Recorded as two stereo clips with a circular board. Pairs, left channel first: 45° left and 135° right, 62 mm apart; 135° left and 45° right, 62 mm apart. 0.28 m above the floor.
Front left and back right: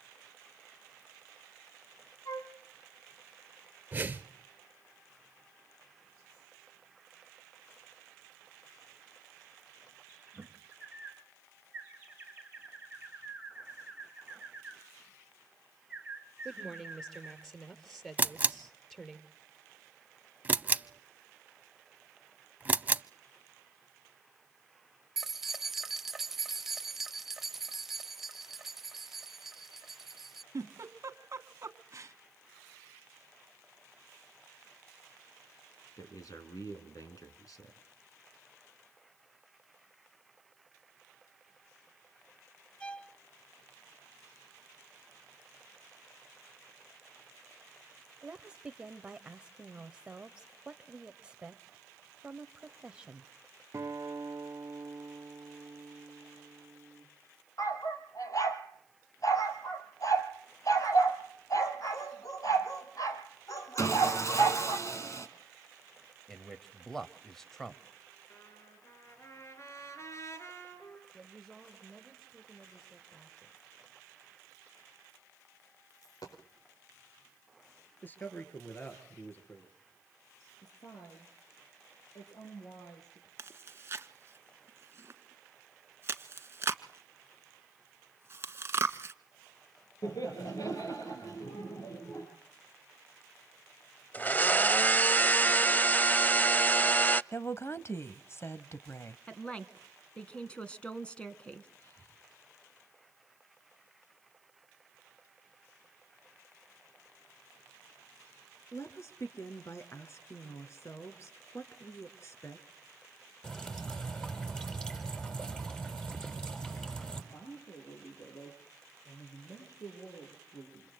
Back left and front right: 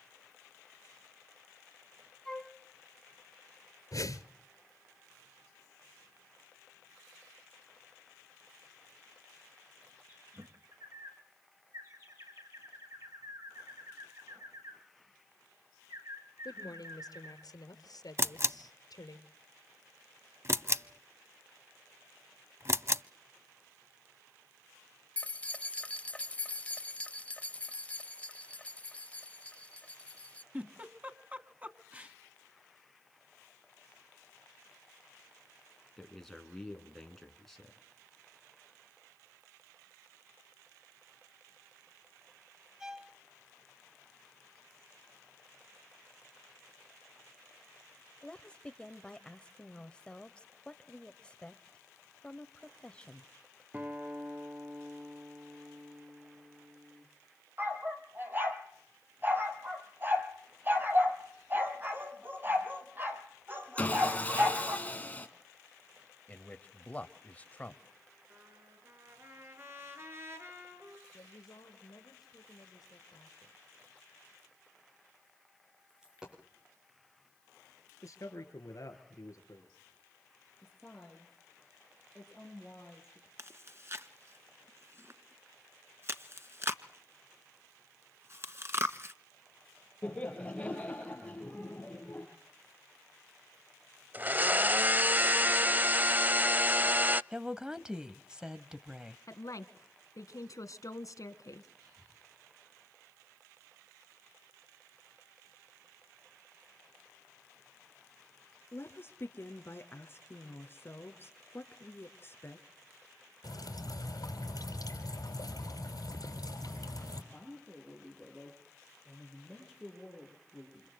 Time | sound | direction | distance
2.2 | a flute | 55° left | 2.5 m
3.9 | a whoosh | 160° left | 2 m
10.1 | a bird | 65° right | 4.5 m
16.4 | a woman speaking | 125° left | 5 m
18.2 | a camera shutter | 80° right | 0.9 m
25.2 | keys jangling | 145° left | 0.6 m
30.5 | a giggle | 105° right | 1.9 m
36.0 | a man speaking | 50° left | 4 m
42.8 | a violin | 15° left | 0.9 m
48.2 | a woman speaking | straight behind | 1.0 m
53.7 | a guitar | 100° right | 2.5 m
57.6 | a dog barking | 15° left | 3 m
63.8 | sawing | 70° left | 3 m
66.3 | a man speaking | 115° left | 1.3 m
68.3 | a trumpet | 5° left | 5.5 m
71.1 | a woman speaking | 135° left | 3.5 m
75.9 | a dropped coin | 35° left | 8.5 m
78.0 | a man speaking | 105° left | 4.5 m
80.6 | a woman speaking | 40° left | 7 m
83.4 | chewing | 90° right | 1.6 m
90.0 | laughter | 65° left | 6 m
94.1 | a blender | straight ahead | 0.5 m
97.3 | a woman speaking | 30° left | 1.2 m
99.3 | a woman speaking | 115° left | 2.5 m
101.8 | breathing | 10° right | 10 m
108.7 | a woman speaking | 85° left | 3.5 m
113.4 | dripping | 120° left | 6.5 m
117.3 | a man speaking | 45° left | 8.5 m